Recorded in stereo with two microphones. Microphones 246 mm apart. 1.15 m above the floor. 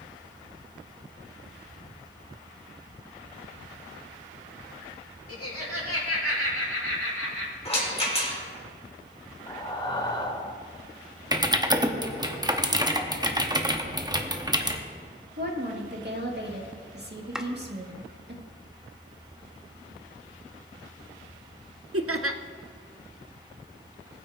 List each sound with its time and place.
5.3 s laughter: 85° left, 5 m; by 7.5 s 75° left (ahead or behind), 3.5 m
7.7 s a rattle: 25° left (ahead or behind), 1.9 m
9.5 s breathing: 20° left (ahead or behind), 1.2 m
11.3 s typing on a keyboard: 15° right (ahead or behind), 0.8 m
15.4 s a woman speaking: 45° right (ahead or behind), 1.7 m
17.4 s chopping: 5° right (ahead or behind), 0.7 m
21.9 s laughter: 65° right (ahead or behind), 0.6 m